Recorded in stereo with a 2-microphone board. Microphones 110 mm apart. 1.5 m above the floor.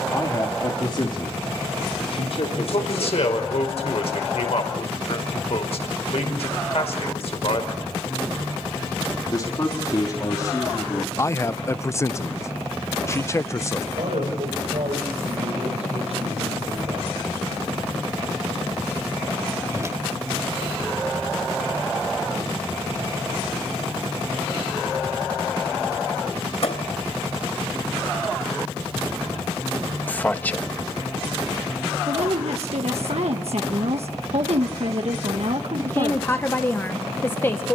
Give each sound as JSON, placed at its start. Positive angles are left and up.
{"t": 0.1, "sound": "a man speaking", "side_deg": 35, "distance_m": 3.5}
{"t": 2.6, "sound": "a man speaking", "side_deg": 65, "distance_m": 5.5}
{"t": 9.3, "sound": "a man speaking", "side_deg": 35, "distance_m": 3.5}
{"t": 11.2, "sound": "a man speaking", "side_deg": 25, "distance_m": 0.5}
{"t": 13.9, "sound": "a man speaking", "side_deg": -70, "distance_m": 7.0}
{"t": 19.7, "sound": "a whoosh", "side_deg": -25, "distance_m": 1.0}
{"t": 26.6, "sound": "a thud", "side_deg": 65, "distance_m": 2.5}
{"t": 30.1, "sound": "a man speaking", "side_deg": 15, "distance_m": 1.4}
{"t": 32.1, "sound": "a woman speaking", "side_deg": -70, "distance_m": 1.3}
{"t": 35.8, "sound": "a woman speaking", "side_deg": 20, "distance_m": 1.6}